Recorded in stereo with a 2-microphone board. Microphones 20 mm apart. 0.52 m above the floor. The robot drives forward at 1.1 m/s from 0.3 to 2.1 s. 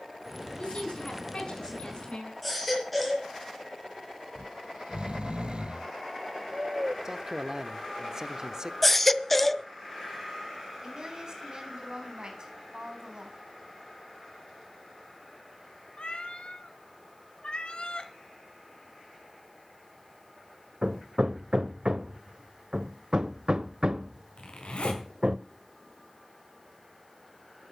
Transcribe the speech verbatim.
He seems to have prejudice against Americans. South Carolina in seventeen sixty. Aemilius commanded the Roman right, all the left.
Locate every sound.
0.6 s a woman speaking: 80° left, 5.5 m; by 2.3 s 65° left (ahead or behind), 6 m
2.4 s a baby crying: 5° left (ahead or behind), 5.5 m
4.3 s snoring: 60° right (ahead or behind), 0.7 m
7.0 s a man speaking: 30° right (ahead or behind), 0.9 m
8.8 s a baby crying: 5° left (ahead or behind), 0.5 m
10.8 s a woman speaking: 40° right (ahead or behind), 4.5 m
16.0 s a cat meowing: 55° left (ahead or behind), 1.6 m
20.8 s hammering: 45° right (ahead or behind), 0.8 m
24.4 s a zipper: 80° left, 4.5 m